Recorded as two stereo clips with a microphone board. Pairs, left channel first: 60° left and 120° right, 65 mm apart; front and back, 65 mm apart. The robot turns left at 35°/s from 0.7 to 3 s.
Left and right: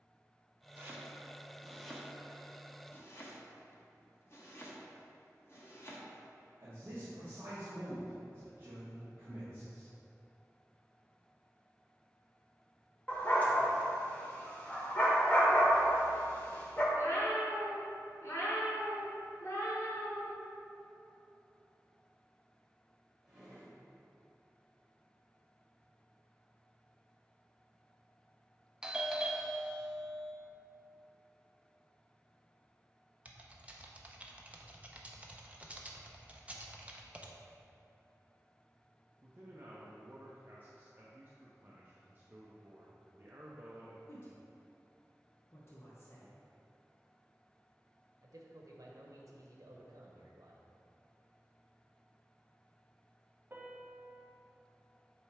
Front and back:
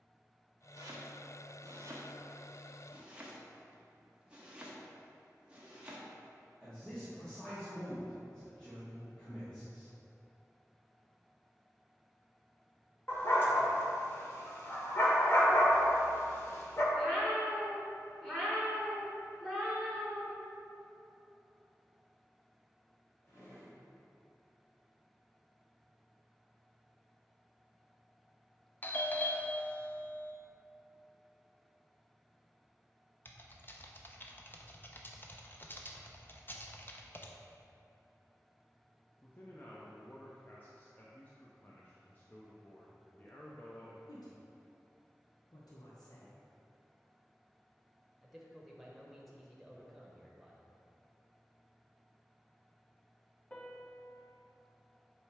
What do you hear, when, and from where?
0.8 s chopping: 175° right, 1.2 m; by 6.0 s 110° left, 1.2 m
6.6 s a man speaking: 75° right, 2 m
13.1 s a dog barking: 10° left, 1.3 m
16.9 s a cat meowing: 85° left, 1.5 m
23.2 s a drawer: 40° right, 2 m
28.8 s a doorbell: 45° right, 0.5 m
33.2 s typing on a keyboard: 55° right, 0.6 m
39.2 s a man speaking: 60° right, 0.7 m
44.1 s a woman speaking: 15° left, 1.1 m
48.2 s a man speaking: 90° right, 1.2 m
53.5 s a piano: 65° right, 0.8 m